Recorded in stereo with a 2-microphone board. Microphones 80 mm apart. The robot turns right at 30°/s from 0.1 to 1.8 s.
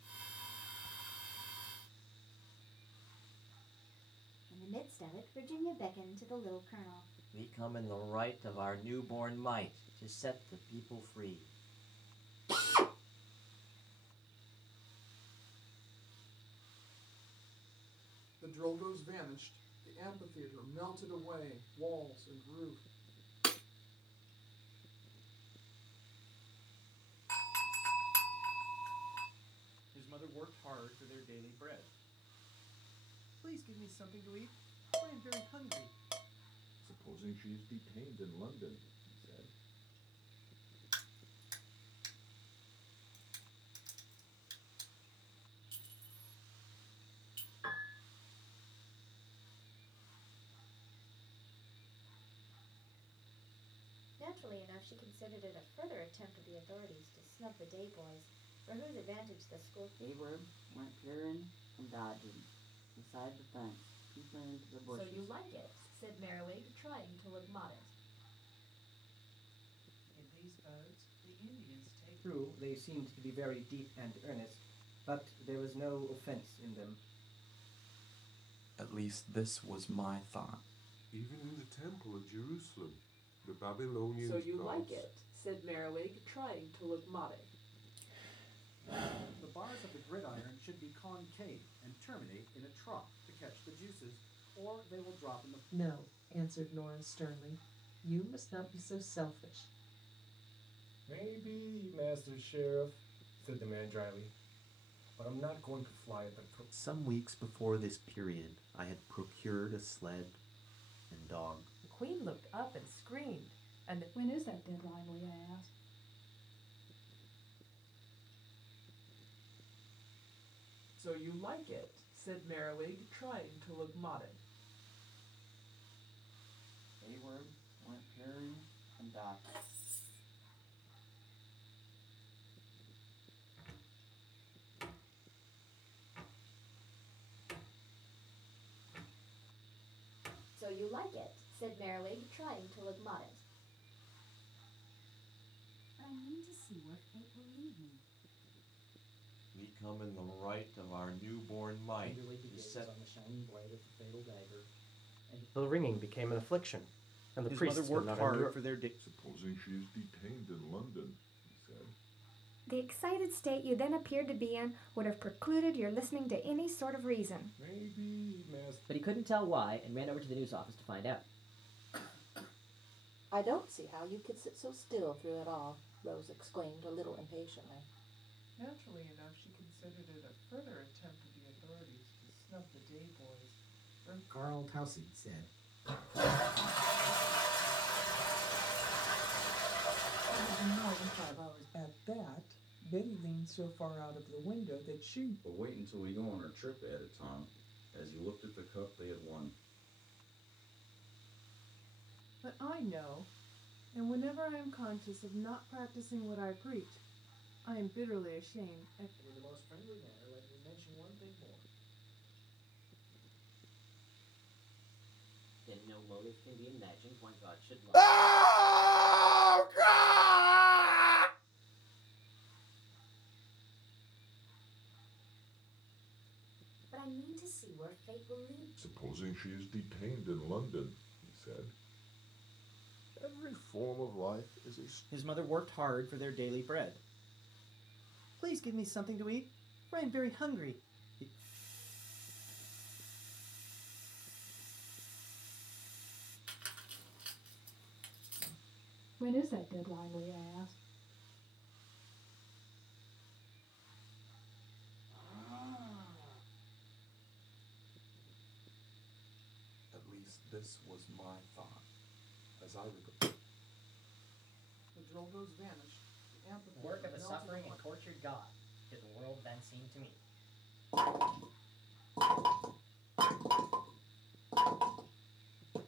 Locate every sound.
4.5 s a woman speaking: 45° left (ahead or behind), 1.0 m
7.3 s a man speaking: 45° left (ahead or behind), 1.0 m
12.5 s a drill: 55° right (ahead or behind), 1.6 m
18.4 s a woman speaking: 65° right (ahead or behind), 2.5 m
23.4 s breaking glass: 10° left (ahead or behind), 0.8 m
27.3 s a doorbell: 40° left (ahead or behind), 1.8 m
29.9 s a man speaking: 35° right (ahead or behind), 1.0 m
34.9 s dishes clattering: 10° right (ahead or behind), 0.7 m
36.8 s a man speaking: 35° right (ahead or behind), 0.9 m
40.9 s a crack: 70° right (ahead or behind), 2.5 m
45.7 s a clink: 80° right, 2 m
47.6 s a piano: 65° right (ahead or behind), 2.5 m
54.2 s a woman speaking: 50° right (ahead or behind), 1.4 m
60.0 s a man speaking: 75° right (ahead or behind), 1.8 m
64.9 s a woman speaking: 60° right (ahead or behind), 2.5 m
70.1 s a woman speaking: 75° right (ahead or behind), 3 m
72.2 s a man speaking: 40° right (ahead or behind), 1.0 m
78.8 s a man speaking: centre (ahead or behind), 0.8 m
81.1 s a man speaking: 40° left (ahead or behind), 0.9 m
84.2 s a woman speaking: 75° right (ahead or behind), 2.5 m
88.0 s breathing: 80° right, 0.8 m
89.4 s a man speaking: 35° left (ahead or behind), 1.3 m
95.7 s a woman speaking: 15° left (ahead or behind), 1.2 m
101.1 s a man speaking: 70° right (ahead or behind), 1.8 m
106.7 s a man speaking: 30° right (ahead or behind), 0.7 m
111.8 s a woman speaking: 25° right (ahead or behind), 1.1 m
114.2 s a woman speaking: 85° left, 1.2 m
121.0 s a woman speaking: 60° right (ahead or behind), 2.5 m
127.0 s a man speaking: 70° right (ahead or behind), 2.5 m
129.4 s keys jangling: 80° right, 1.4 m
133.6 s a cupboard door: centre (ahead or behind), 0.9 m
140.6 s a woman speaking: 70° right (ahead or behind), 1.5 m
146.0 s a woman speaking: 65° right (ahead or behind), 3 m
149.5 s a man speaking: 50° left (ahead or behind), 1.0 m
152.0 s a man speaking: 55° right (ahead or behind), 1.7 m
155.6 s a man speaking: 10° left (ahead or behind), 0.7 m
157.5 s a man speaking: 35° right (ahead or behind), 0.6 m
159.0 s a man speaking: 20° left (ahead or behind), 1.0 m
162.7 s a woman speaking: 25° right (ahead or behind), 0.5 m
167.6 s a man speaking: 65° right (ahead or behind), 1.3 m
168.9 s a man speaking: 60° right (ahead or behind), 0.5 m
171.9 s a cough: 75° left (ahead or behind), 1.3 m
173.3 s a woman speaking: 80° right, 2.5 m
178.6 s a woman speaking: 50° right (ahead or behind), 1.8 m
184.3 s a man speaking: 65° right (ahead or behind), 3 m
185.8 s a toilet flushing: 70° left (ahead or behind), 1.3 m
190.3 s a woman speaking: 65° right (ahead or behind), 1.4 m
191.7 s a woman speaking: 40° left (ahead or behind), 0.9 m
195.4 s a man speaking: 80° right, 2.5 m
202.4 s a woman speaking: 55° right (ahead or behind), 1.2 m
209.2 s a man speaking: 80° right, 2.5 m
215.7 s a man speaking: 75° right (ahead or behind), 2 m
217.9 s a scream: 55° left (ahead or behind), 0.6 m
226.9 s a woman speaking: 70° right (ahead or behind), 2.5 m
228.8 s a man speaking: 10° right (ahead or behind), 0.8 m
233.2 s a man speaking: 45° left (ahead or behind), 0.7 m
235.1 s a man speaking: 55° right (ahead or behind), 0.7 m
241.3 s a running tap: 20° right (ahead or behind), 1.4 m
246.5 s a squeak: 20° right (ahead or behind), 0.7 m
249.2 s a woman speaking: 40° right (ahead or behind), 1.3 m
255.1 s a blender: 85° right, 2.5 m
259.9 s a man speaking: 60° right (ahead or behind), 1.8 m
263.2 s breaking glass: 75° right (ahead or behind), 2.5 m
264.9 s a woman speaking: 80° right, 1.4 m
266.8 s a man speaking: 60° right (ahead or behind), 2 m
270.9 s knocking: 85° right, 1.0 m